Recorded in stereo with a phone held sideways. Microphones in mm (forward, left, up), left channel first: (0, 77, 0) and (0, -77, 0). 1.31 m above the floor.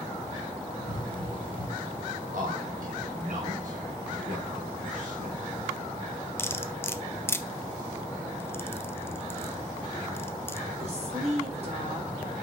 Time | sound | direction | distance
0.9 | a pop | 35° left (ahead or behind) | 3 m
2.3 | a man speaking | 65° right (ahead or behind) | 2 m
6.4 | cutlery clinking | 15° left (ahead or behind) | 0.7 m
10.8 | a woman speaking | 45° right (ahead or behind) | 4 m